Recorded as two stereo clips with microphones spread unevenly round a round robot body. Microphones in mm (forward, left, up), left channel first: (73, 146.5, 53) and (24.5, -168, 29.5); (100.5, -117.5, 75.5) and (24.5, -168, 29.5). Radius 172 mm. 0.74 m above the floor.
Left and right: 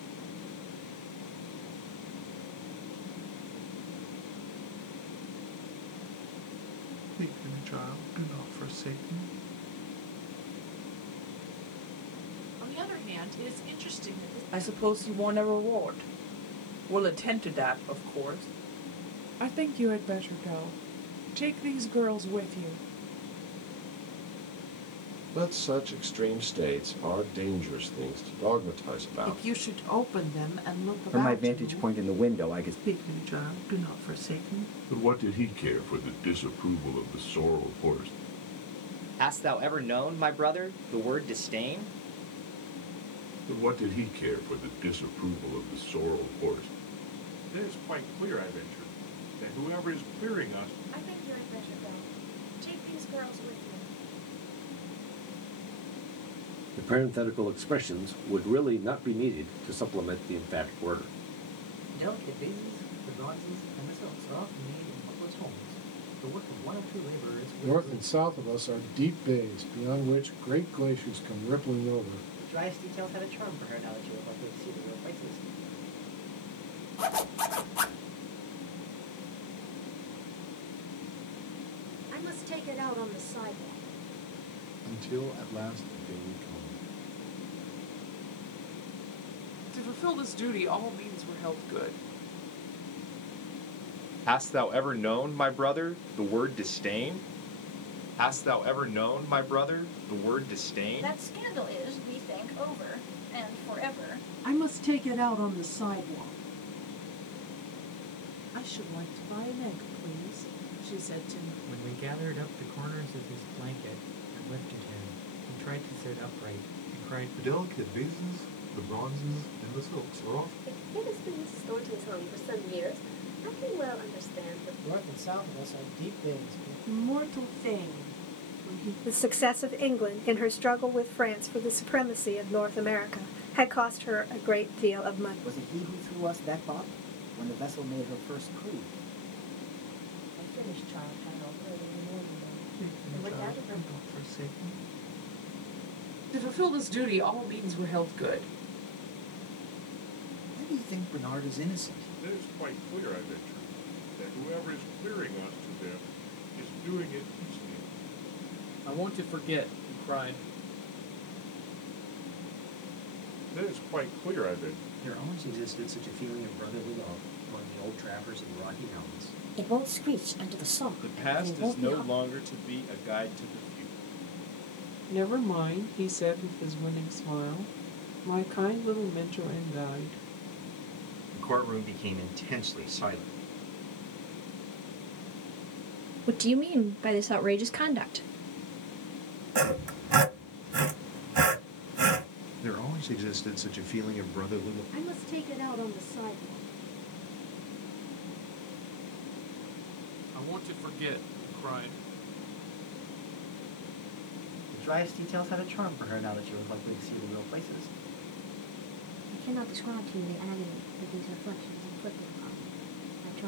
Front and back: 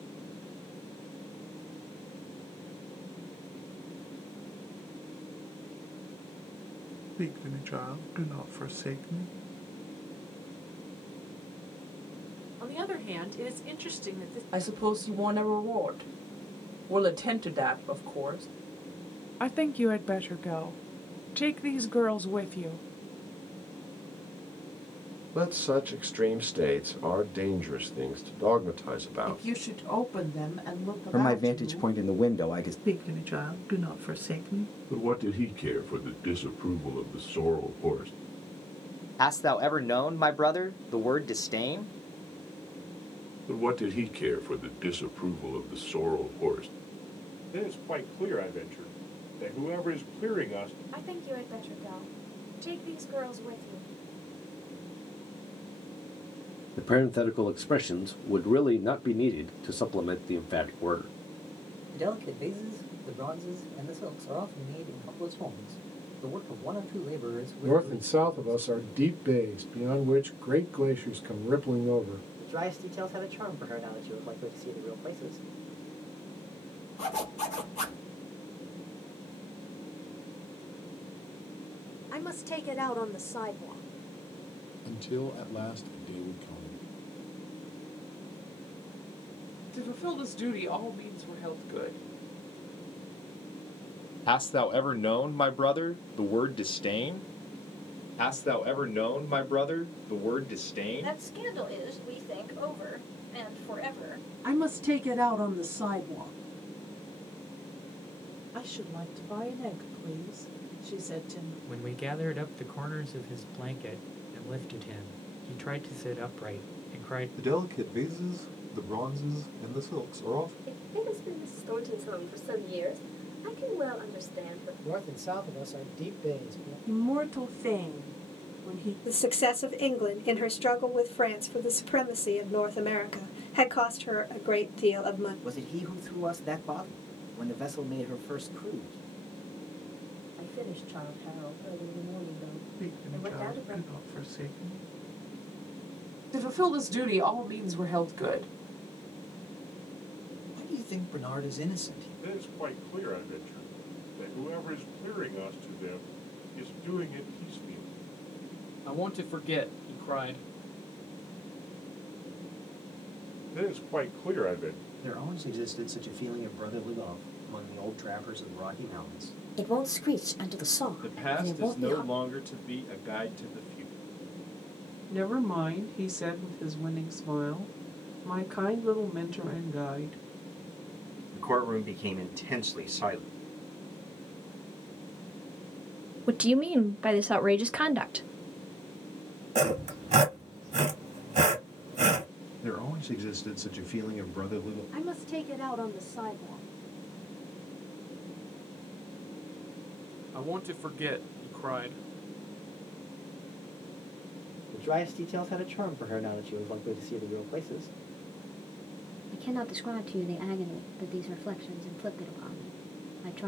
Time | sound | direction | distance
7.2 | a man speaking | 120° right | 1.0 m
12.6 | a woman speaking | 120° right | 1.2 m
14.5 | a woman speaking | 165° right | 1.0 m
19.4 | a woman speaking | 90° right | 0.5 m
25.4 | a man speaking | 160° right | 0.7 m
29.3 | a woman speaking | 115° left | 0.6 m
31.1 | a man speaking | 40° right | 0.6 m
32.9 | a man speaking | 110° right | 1.6 m
34.9 | a man speaking | 120° left | 0.7 m
39.2 | a man speaking | 45° right | 0.7 m
43.5 | a man speaking | 120° right | 1.2 m
47.5 | a man speaking | 35° left | 1.0 m
50.9 | a woman speaking | 135° right | 1.3 m
56.8 | a man speaking | 30° right | 0.7 m
61.9 | a man speaking | 130° right | 1.5 m
67.6 | a man speaking | 165° right | 0.9 m
72.4 | a man speaking | 160° right | 1.2 m
77.0 | a zipper | 60° left | 0.7 m
82.1 | a woman speaking | 55° right | 0.9 m
84.8 | a man speaking | 15° right | 0.7 m
89.7 | a woman speaking | 60° left | 0.8 m
94.3 | a man speaking | 10° right | 0.6 m
98.2 | a man speaking | 45° left | 0.8 m
101.0 | a woman speaking | 85° left | 0.9 m
104.4 | a woman speaking | 170° left | 1.7 m
108.5 | a woman speaking | 140° left | 0.9 m
111.7 | a man speaking | 90° right | 0.9 m
117.4 | a man speaking | 130° right | 1.5 m
120.7 | a woman speaking | 175° left | 1.2 m
124.8 | a man speaking | 130° left | 1.2 m
126.9 | a woman speaking | 115° right | 1.5 m
129.1 | a woman speaking | 5° right | 0.9 m
135.4 | a man speaking | 155° right | 0.9 m
140.4 | a woman speaking | 170° right | 1.4 m
142.8 | a man speaking | 160° left | 1.5 m
146.3 | a woman speaking | 150° right | 1.3 m
150.5 | a man speaking | 10° left | 1.2 m
152.2 | a man speaking | 35° left | 1.0 m
158.8 | a man speaking | 10° left | 0.6 m
163.5 | a man speaking | straight behind | 0.7 m
165.0 | a man speaking | 155° right | 1.2 m
169.6 | a woman speaking | 45° right | 0.9 m
171.0 | a man speaking | 140° left | 0.5 m
175.1 | a woman speaking | 155° left | 0.7 m
181.3 | a man speaking | 115° right | 1.5 m
186.3 | a woman speaking | 140° right | 0.5 m
189.6 | sawing | 150° right | 1.2 m
192.6 | a man speaking | 125° left | 0.6 m
194.9 | a woman speaking | 140° left | 1.3 m
200.3 | a man speaking | 110° right | 0.8 m
204.7 | a man speaking | 40° left | 0.9 m
209.3 | a woman speaking | 100° right | 0.7 m